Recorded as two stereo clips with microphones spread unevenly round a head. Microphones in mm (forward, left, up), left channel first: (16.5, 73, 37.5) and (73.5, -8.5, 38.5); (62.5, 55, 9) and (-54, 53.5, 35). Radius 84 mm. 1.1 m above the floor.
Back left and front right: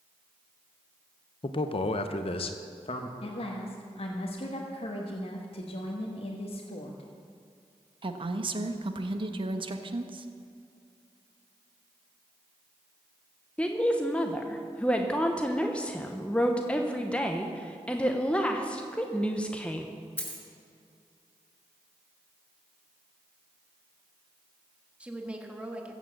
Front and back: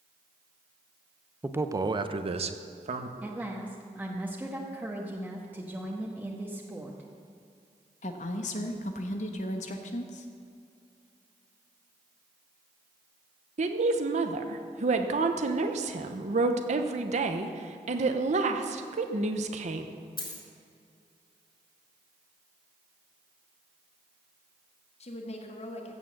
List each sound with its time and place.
1.4 s a man speaking: 100° left, 0.8 m; by 3.1 s 165° left, 1.5 m
3.2 s a woman speaking: 105° left, 1.3 m
8.0 s a woman speaking: 25° right, 1.1 m
13.6 s a woman speaking: 160° right, 1.0 m
20.2 s a dropped coin: 50° left, 5.5 m
25.0 s a woman speaking: 25° left, 1.7 m